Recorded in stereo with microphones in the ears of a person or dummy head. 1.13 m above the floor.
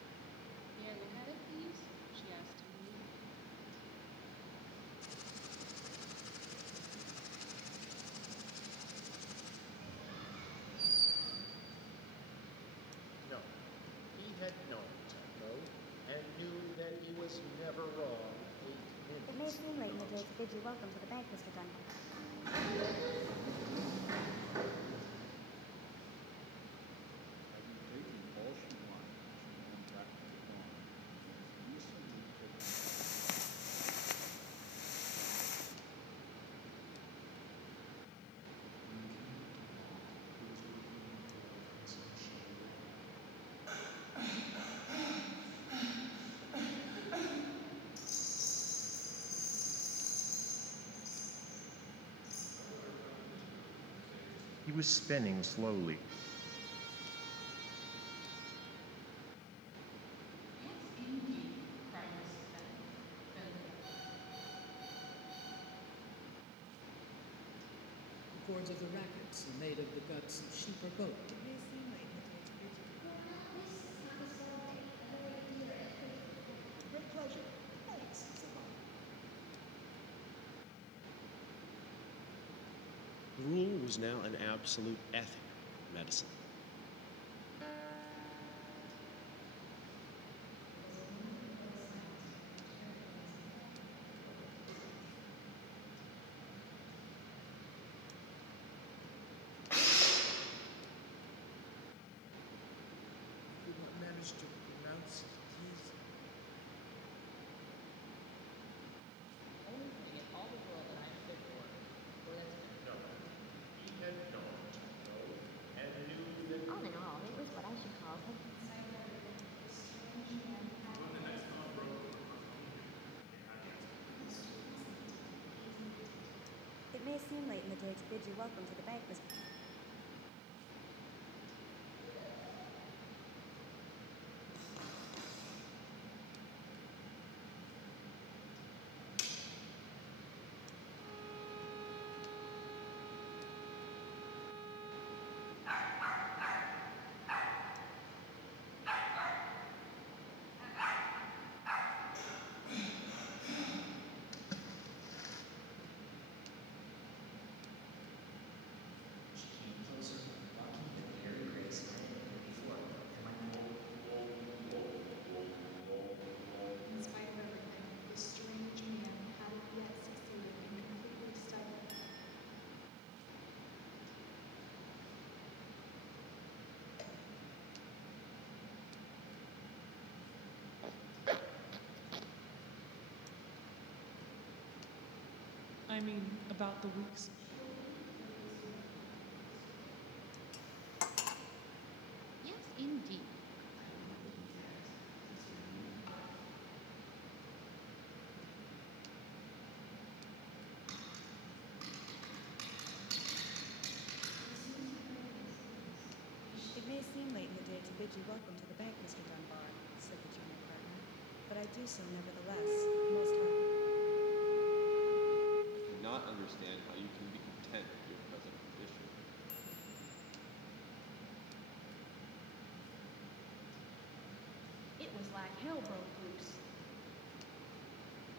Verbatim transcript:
May I look at it, please? She asked me. No, he had known Tycho and knew that he was never wrong eight minutes. It may seem late in the day to bid you welcome to the bank, Mister Dunham. I've been taking all she wanted. She went back to the farm. Recently taken. He was spinning slowly. Yes, indeed, cried Missus Bennet. The cords of the rackets are made of the guts of sheep or goat. It may seem late in the day to bid you. Well, now this is not a Sunday. I know you're here at three. Great pleasure. Thanks, Mister Bond. Gruel was now an absolute ethic medicine. Could not manage to pronounce it, please. Only thing in all the world that I'm fit for. Well, that's no. He had known Tycho and knew that. All in all, it was what I should call a strange man. The next car broke. It may seem late in the day to bid you welcome to the bank, Mister I mean, about the weeks. Yes, indeed. It may seem late in the day to bid you welcome to the bank, Mister Dunbar, said the junior partner, but I do so nevertheless, most likely. Not understand how you can be content with your present condition. It was like hell broke loose.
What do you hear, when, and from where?
0.8 s a woman speaking: 30° right (ahead or behind), 2.0 m
5.0 s typing on a keyboard: 90° left, 2.5 m
9.7 s a squeak: 55° right (ahead or behind), 5.5 m
13.2 s a man speaking: 20° left (ahead or behind), 1.4 m
19.3 s a woman speaking: 20° left (ahead or behind), 0.9 m
21.9 s a sliding door: 15° right (ahead or behind), 2 m
27.5 s a man speaking: 55° right (ahead or behind), 1.3 m
32.6 s a whoosh: 55° left (ahead or behind), 0.6 m
38.9 s a man speaking: 75° right (ahead or behind), 3 m
43.7 s breathing: 15° right (ahead or behind), 4 m
48.0 s a rattle: 40° left (ahead or behind), 5.5 m
52.6 s a man speaking: 70° right (ahead or behind), 5 m
54.7 s a man speaking: 15° right (ahead or behind), 0.7 m
56.1 s a trumpet: 70° right (ahead or behind), 7 m
60.6 s a woman speaking: centre (ahead or behind), 8.5 m
63.8 s an alarm clock: 5° right (ahead or behind), 6 m
68.3 s a man speaking: 50° left (ahead or behind), 1.2 m
71.3 s a woman speaking: 40° left (ahead or behind), 1.6 m
73.0 s a woman speaking: 50° left (ahead or behind), 3 m
76.8 s a man speaking: 35° right (ahead or behind), 2.5 m
83.4 s a man speaking: 35° left (ahead or behind), 0.5 m
87.6 s a guitar: centre (ahead or behind), 3 m
90.7 s a woman speaking: 55° left (ahead or behind), 4.5 m
94.7 s a snare drum: 70° right (ahead or behind), 6.5 m
99.7 s a drill: 10° left (ahead or behind), 7 m
103.5 s a man speaking: 65° left (ahead or behind), 1.2 m
109.5 s a man speaking: 20° left (ahead or behind), 1.9 m
112.8 s a man speaking: 70° right (ahead or behind), 5 m
116.7 s a woman speaking: 10° left (ahead or behind), 1.6 m
118.4 s a woman speaking: 15° left (ahead or behind), 9.5 m
120.9 s a man speaking: 75° left (ahead or behind), 3 m
124.1 s a woman speaking: 75° left (ahead or behind), 8.5 m
126.9 s a woman speaking: 15° right (ahead or behind), 0.9 m
129.3 s a clink: 40° right (ahead or behind), 3 m
132.0 s a giggle: 50° left (ahead or behind), 6.5 m
134.6 s writing: 35° left (ahead or behind), 6 m
139.2 s a snare drum: 75° left (ahead or behind), 2.5 m
141.0 s a violin: 30° right (ahead or behind), 0.9 m
145.7 s a dog barking: centre (ahead or behind), 4.5 m
152.2 s breathing: 65° left (ahead or behind), 5 m
154.3 s a splash: 15° left (ahead or behind), 1.7 m
159.3 s a man speaking: 80° right, 6.5 m
163.4 s singing: 60° right (ahead or behind), 4 m
166.9 s a woman speaking: 65° left (ahead or behind), 3 m
171.9 s a clink: 25° right (ahead or behind), 2.5 m
177.0 s dripping: 40° left (ahead or behind), 1.7 m
180.8 s a zipper: 30° right (ahead or behind), 0.7 m
185.9 s a woman speaking: 35° right (ahead or behind), 1.3 m
187.4 s a woman speaking: 40° left (ahead or behind), 6.5 m
190.5 s cutlery clinking: 60° left (ahead or behind), 0.6 m
192.4 s a woman speaking: 45° right (ahead or behind), 1.0 m
193.8 s a man speaking: 80° left, 9.5 m
196.1 s tapping: 55° left (ahead or behind), 5 m
200.9 s tapping: 70° right (ahead or behind), 7.5 m
204.4 s a woman speaking: 5° left (ahead or behind), 9.5 m
206.8 s a woman speaking: 30° left (ahead or behind), 1.2 m
212.5 s a flute: 25° right (ahead or behind), 0.5 m
215.7 s a man speaking: 35° right (ahead or behind), 1.3 m
219.5 s a chime: 80° left, 2.5 m
225.0 s a woman speaking: 5° right (ahead or behind), 1.7 m